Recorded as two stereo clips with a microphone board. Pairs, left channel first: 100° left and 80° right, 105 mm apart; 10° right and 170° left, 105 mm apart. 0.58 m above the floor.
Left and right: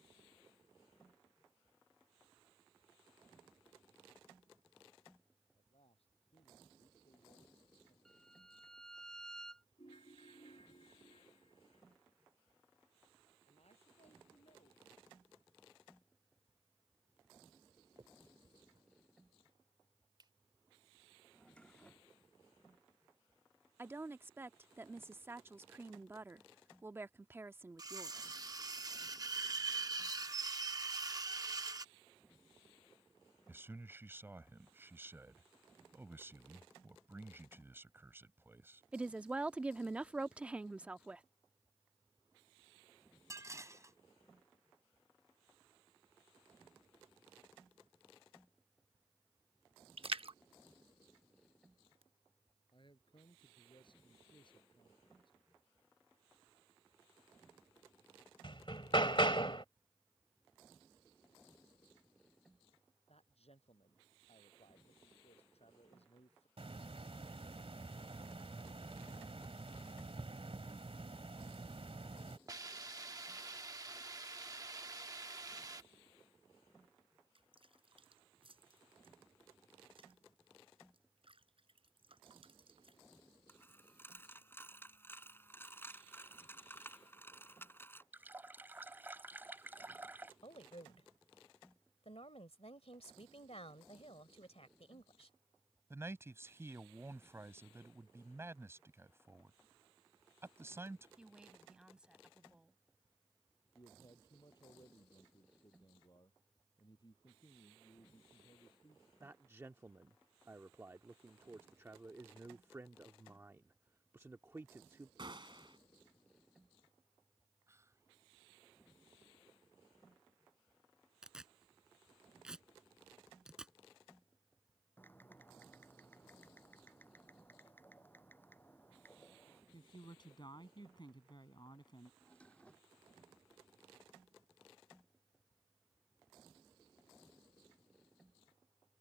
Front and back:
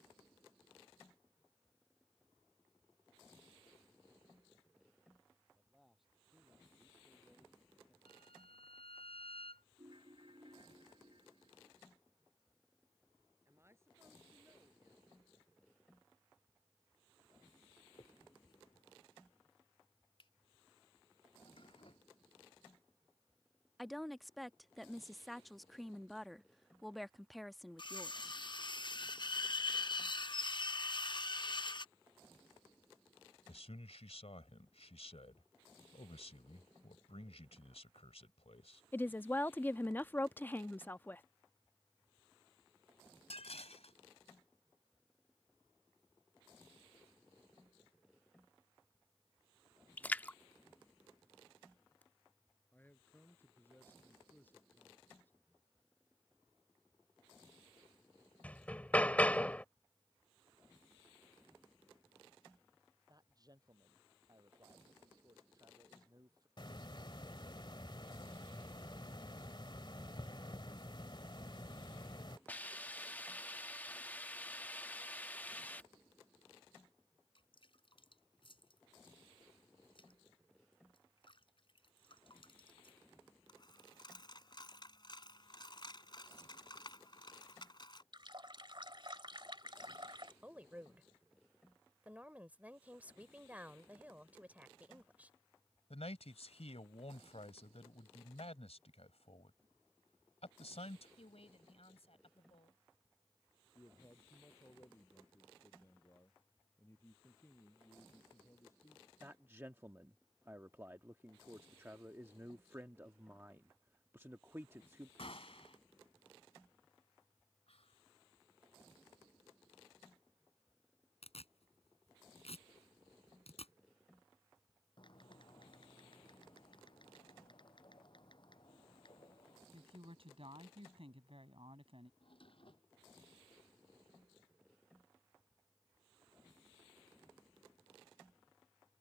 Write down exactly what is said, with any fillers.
I don't expect that Missus Satchel's cream and butter will bear comparison with yours. As soon as she saw him, she said, "Oh, Vasily, what brings you to this accursed place?" "It is as well to give him enough rope to hang himself with." I have come to possess an implicit confidence. That gentleman, I replied, looking toward the traveler, is no... Holy rude. The Normans then came sweeping down the hill to attack the English. The natives here warned Fraser that it would be madness to go forward. At the same time, he waited the onset of the bull. "You have had too much already, Duncan," said Danglars, "and if you continue, you will be compelled to cease." "That gentleman," I replied, looking towards the traveller, "is no friend of mine, but an acquaintance who..." If you were to die, you'd think it very odd if any...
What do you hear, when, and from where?
5.6 s a man speaking: 85° left
8.1 s a violin: 15° left
9.8 s a ringtone: 130° left
13.4 s a woman speaking: 105° left
18.0 s a finger snap: 40° right
21.3 s a drawer: 20° left
23.8 s a woman speaking: 100° right
27.8 s cutlery clinking: 40° right
33.5 s a man speaking: 10° right
38.9 s a woman speaking: 35° right
43.3 s dishes clattering: 20° right
50.0 s a splash: 85° right
52.7 s a man speaking: 60° left
58.4 s hammering: 65° left
63.1 s a man speaking: 115° left
66.6 s a hiss: 55° right
72.5 s a hiss: 75° right
77.3 s dripping: 45° right
83.5 s a dropped coin: 30° left
88.1 s a running tap: 150° right
90.4 s a woman speaking: 95° left
95.9 s a man speaking: 15° right
101.2 s a woman speaking: straight ahead
103.8 s a man speaking: 55° left
109.2 s a man speaking: 130° right
115.2 s a gunshot: 35° right
117.7 s whispering: 15° right
121.2 s tearing paper: 5° left
125.0 s typing on a keyboard: 30° left
129.7 s a woman speaking: 145° left
132.2 s a drawer: 20° left